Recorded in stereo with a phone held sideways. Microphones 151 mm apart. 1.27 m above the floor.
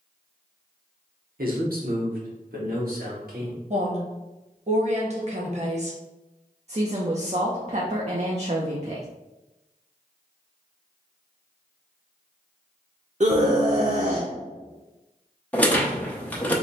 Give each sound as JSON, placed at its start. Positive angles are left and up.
{"t": 1.4, "sound": "a man speaking", "side_deg": -70, "distance_m": 0.9}
{"t": 3.7, "sound": "a woman speaking", "side_deg": -50, "distance_m": 0.9}
{"t": 6.7, "sound": "a woman speaking", "side_deg": -45, "distance_m": 0.5}
{"t": 13.2, "sound": "a scream", "side_deg": -50, "distance_m": 0.5}
{"t": 15.5, "sound": "a rattle", "side_deg": 10, "distance_m": 0.7}